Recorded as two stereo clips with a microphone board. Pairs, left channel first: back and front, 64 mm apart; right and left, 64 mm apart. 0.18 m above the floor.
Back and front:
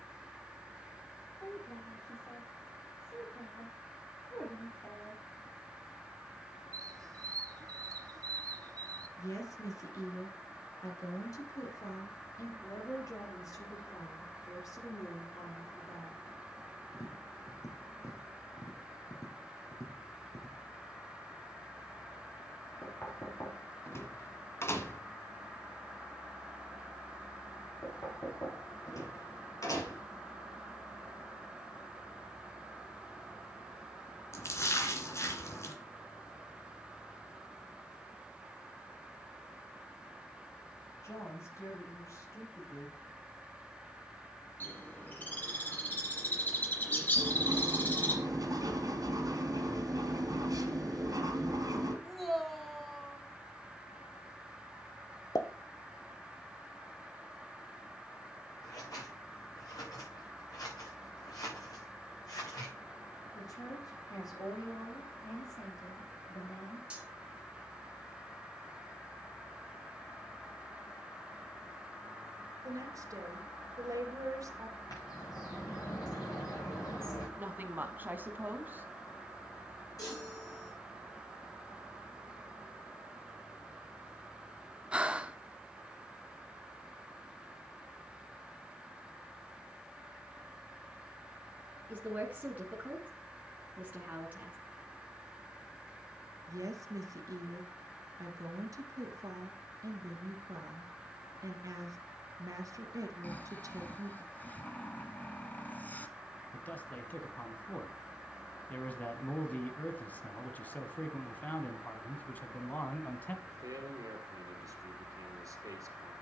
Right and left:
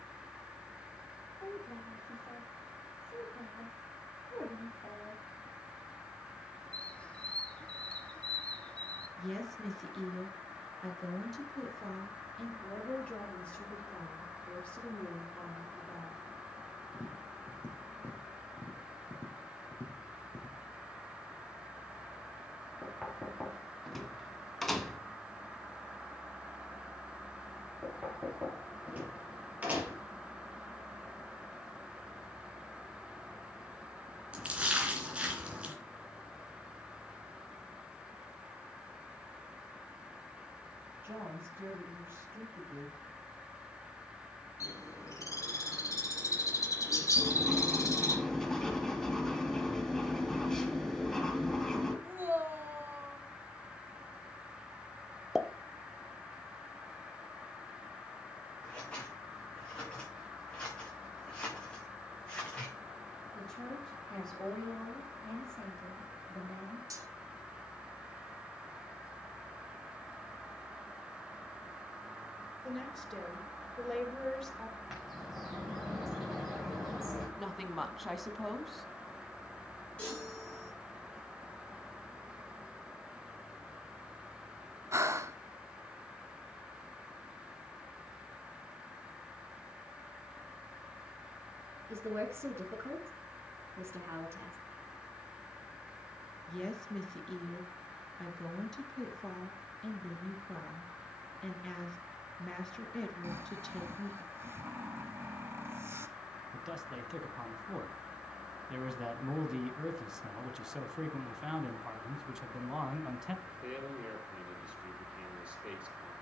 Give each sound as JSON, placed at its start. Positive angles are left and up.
{"t": 1.4, "sound": "a woman speaking", "azimuth_deg": -135, "distance_m": 5.0}
{"t": 6.7, "sound": "a squeak", "azimuth_deg": -15, "distance_m": 0.6}
{"t": 9.2, "sound": "a woman speaking", "azimuth_deg": -175, "distance_m": 2.5}
{"t": 12.6, "sound": "a woman speaking", "azimuth_deg": -160, "distance_m": 4.5}
{"t": 16.9, "sound": "tapping", "azimuth_deg": -150, "distance_m": 3.0}
{"t": 22.8, "sound": "knocking", "azimuth_deg": -175, "distance_m": 1.7}
{"t": 27.8, "sound": "knocking", "azimuth_deg": 155, "distance_m": 4.0}
{"t": 34.3, "sound": "a splash", "azimuth_deg": 160, "distance_m": 2.5}
{"t": 41.0, "sound": "a woman speaking", "azimuth_deg": 145, "distance_m": 5.5}
{"t": 44.6, "sound": "a bird", "azimuth_deg": -125, "distance_m": 5.5}
{"t": 47.2, "sound": "writing", "azimuth_deg": -5, "distance_m": 3.0}
{"t": 52.0, "sound": "a man speaking", "azimuth_deg": 90, "distance_m": 1.2}
{"t": 55.4, "sound": "a pop", "azimuth_deg": 175, "distance_m": 1.1}
{"t": 58.6, "sound": "scissors", "azimuth_deg": -165, "distance_m": 6.0}
{"t": 63.3, "sound": "a woman speaking", "azimuth_deg": -170, "distance_m": 6.5}
{"t": 66.9, "sound": "cutlery clinking", "azimuth_deg": 75, "distance_m": 1.9}
{"t": 72.6, "sound": "a woman speaking", "azimuth_deg": -5, "distance_m": 3.0}
{"t": 74.9, "sound": "a bird", "azimuth_deg": 175, "distance_m": 7.5}
{"t": 77.4, "sound": "a woman speaking", "azimuth_deg": 5, "distance_m": 1.4}
{"t": 80.0, "sound": "a chime", "azimuth_deg": -160, "distance_m": 6.0}
{"t": 84.9, "sound": "breathing", "azimuth_deg": 70, "distance_m": 0.5}
{"t": 91.9, "sound": "a woman speaking", "azimuth_deg": 60, "distance_m": 1.9}
{"t": 96.5, "sound": "a woman speaking", "azimuth_deg": -10, "distance_m": 2.0}
{"t": 103.2, "sound": "snoring", "azimuth_deg": 125, "distance_m": 0.7}
{"t": 106.5, "sound": "a man speaking", "azimuth_deg": 160, "distance_m": 1.1}
{"t": 113.5, "sound": "a man speaking", "azimuth_deg": 20, "distance_m": 3.0}